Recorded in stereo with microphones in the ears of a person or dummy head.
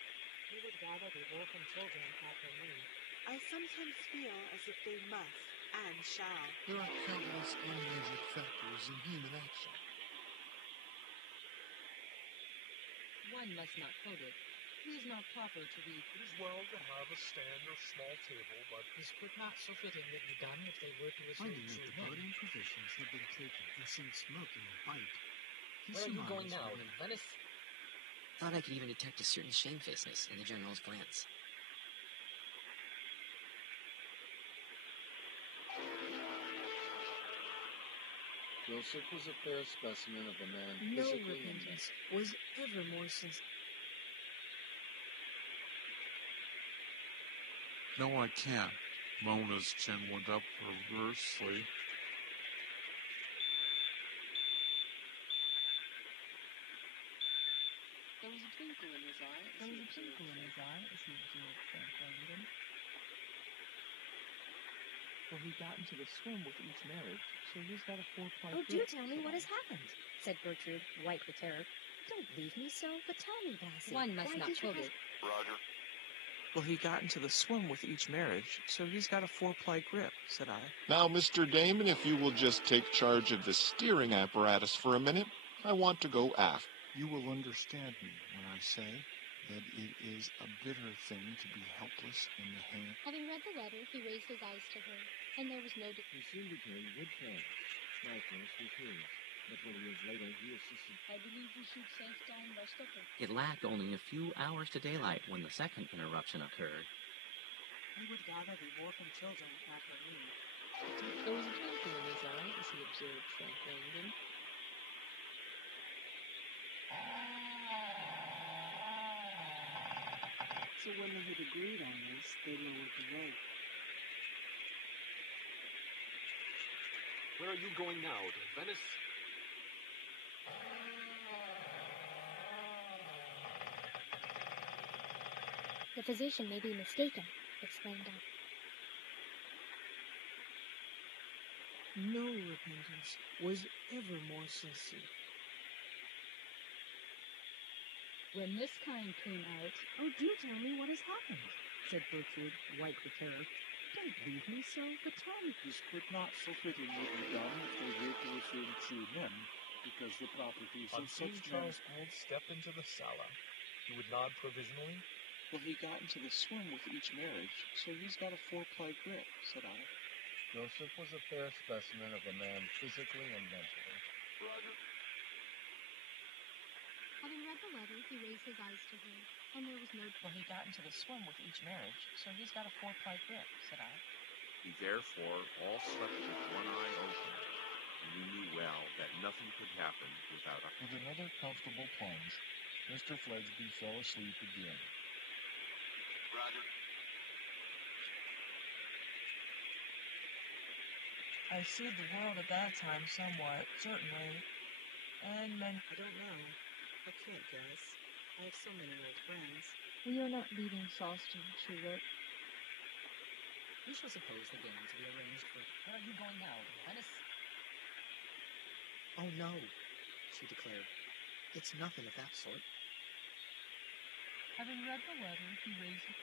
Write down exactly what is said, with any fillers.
He would gather the orphan children at her knee. I sometimes feel as if they must and shall. There are countless unmeasured factors in human action. One must not quote it. It is not proper to read. It is well to have a stand or small table, but this could not so fittingly be done if they were to assume true men. Departing positions have been taken, and seen smoke in their bite. Where are you going now, in Venice? Thought I could even detect a certain shamefacedness in the General's glance. Joseph was a fair specimen of a man no physically repentance was ever more sincere. No, I can't. Mona's chin went up perversely. There was a twinkle in his eye. There was a twinkle in his eye as he observed Frank Langdon. Well, he got into the swim with Eve's marriage, so he's got a four-part. Oh, do tell me what has happened, said Gertrude, white with terror. Don't leave me so, but tell me, Bassett. One must not quote it. Roger. Well, he got into the swim with each marriage, so he's got a four-ply grip, said I. Now, Mister Damon, if you will just take charge of the steering apparatus for a minute, I want to go aft. You will understand me when I say that it is a bitter thing to be helpless in the hand. Having read the letter, he raised his eyes to her, and there was no... We soon became good friends. My friends was his, but twenty years later he assisted... I believe we should sail down by Stockholm. It lacked only a few hours to daylight when the second interruption occurred. He would gather the orphan children at her knee. There was a twinkle in his eye as he observed Frank Langdon. So when they had agreed on this, they lowered the rate. Where are you going now? To Venice? The physician may be mistaken, exclaimed I. No repentance was ever more sincere. When this kind came out... Oh, do tell me what has happened, said Gertrude, white with terror. Don't leave me so, but tell me. This could not so fittingly be done if they were to assume true men, because the properties of such Charles Gould stepped into the sala. He would nod provisionally. Well, he got into the swim with each marriage, so he's got a four-ply grip, said I. Joseph was a fair specimen of a man physically and mentally. Roger. Having read the letter, he raised his eyes to her, and there was no... Well, he got into the swim with each marriage, so he's got a four-ply grip, said I. He therefore all slept with one eye open, and we knew well that nothing could happen without a... With another comfortable plunge, Mister Fledgeby fell asleep again. Roger. I seed the world at that time somewhat, certainly, and meant... I don't know. I can't guess. I have so many old friends. We are not leaving Charleston, she wrote. We shall suppose the game to be arranged for... Where are you going now, Venice? Oh, no, she declared. It's nothing of that sort. Having read the letter, he raised...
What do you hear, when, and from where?
0.5 s a man speaking: 40° right (ahead or behind)
3.3 s a woman speaking: 55° left (ahead or behind)
6.7 s a man speaking: 50° right (ahead or behind)
13.2 s a woman speaking: 45° left (ahead or behind)
16.1 s a man speaking: 15° right (ahead or behind)
19.0 s a man speaking: 90° left
21.4 s a man speaking: 65° left (ahead or behind)
25.9 s a man speaking: 25° left (ahead or behind)
28.4 s a man speaking: 70° right (ahead or behind)
38.7 s a man speaking: 30° left (ahead or behind)
40.8 s a woman speaking: 70° left (ahead or behind)
48.0 s a man speaking: 70° right (ahead or behind)
53.4 s a fire alarm: 25° right (ahead or behind)
58.2 s a woman speaking: 45° left (ahead or behind)
59.6 s a woman speaking: 50° left (ahead or behind)
65.3 s a woman speaking: 15° right (ahead or behind)
68.5 s a woman speaking: 50° left (ahead or behind)
73.9 s a woman speaking: 45° left (ahead or behind)
75.2 s a man speaking: 80° left
76.5 s a woman speaking: 60° left (ahead or behind)
80.9 s a man speaking: 30° right (ahead or behind)
86.9 s a man speaking: 15° right (ahead or behind)
93.0 s a woman speaking: 25° right (ahead or behind)
96.1 s a man speaking: 45° left (ahead or behind)
101.1 s a woman speaking: 50° left (ahead or behind)
103.2 s a man speaking: 60° right (ahead or behind)
108.0 s a man speaking: 80° left
111.2 s a woman speaking: 25° left (ahead or behind)
116.9 s a squeak: 15° right (ahead or behind)
120.8 s a woman speaking: 50° right (ahead or behind)
127.4 s a man speaking: 5° right (ahead or behind)
130.5 s a squeak: 50° left (ahead or behind)
136.0 s a woman speaking: 10° left (ahead or behind)
141.9 s a woman speaking: 20° right (ahead or behind)
148.3 s a woman speaking: 30° left (ahead or behind)
150.0 s a woman speaking: 75° right (ahead or behind)
155.6 s a man speaking: 45° left (ahead or behind)
160.9 s a man speaking: 40° left (ahead or behind)
165.5 s a woman speaking: 35° left (ahead or behind)
170.5 s a man speaking: 15° right (ahead or behind)
174.4 s a man speaking: 60° left (ahead or behind)
177.2 s a woman speaking: 15° left (ahead or behind)
180.2 s a woman speaking: centre (ahead or behind)
184.6 s a man speaking: 55° left (ahead or behind)
190.8 s a man speaking: 25° left (ahead or behind)
196.3 s a man speaking: 85° left
201.5 s a woman speaking: 45° left (ahead or behind)
205.9 s a woman speaking: 55° right (ahead or behind)
210.1 s a woman speaking: 20° left (ahead or behind)
213.9 s a man speaking: 50° right (ahead or behind)
215.8 s a man speaking: 45° left (ahead or behind)
219.2 s a man speaking: 75° left (ahead or behind)
224.6 s a woman speaking: centre (ahead or behind)